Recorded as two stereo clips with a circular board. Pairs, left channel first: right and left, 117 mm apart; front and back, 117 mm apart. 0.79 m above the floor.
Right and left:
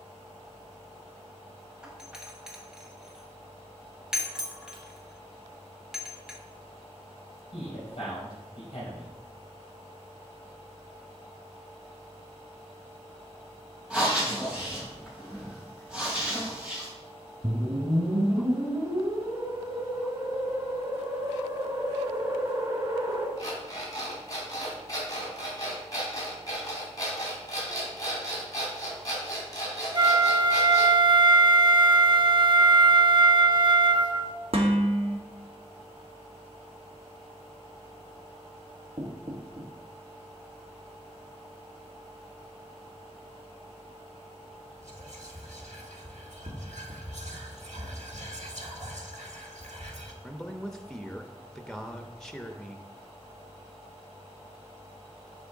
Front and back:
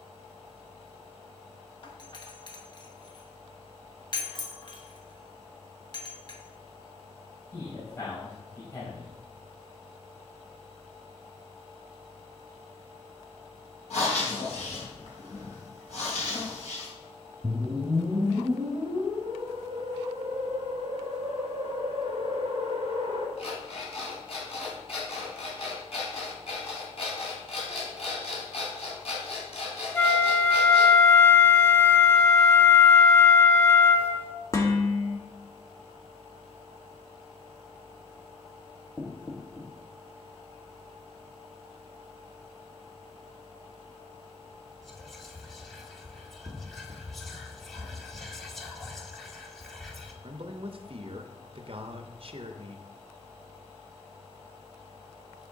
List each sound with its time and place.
1.8 s a doorbell: 10° left, 1.1 m
7.5 s a man speaking: 60° right, 4.5 m
13.9 s breathing: 10° left, 3 m
17.4 s a whoosh: 135° left, 1.9 m
23.4 s an alarm clock: 30° right, 3 m
29.9 s a flute: 65° left, 0.6 m
34.5 s dishes clattering: 60° left, 1.1 m
39.0 s knocking: 80° left, 1.0 m
44.8 s whispering: 90° left, 1.5 m
50.2 s a man speaking: 175° right, 0.6 m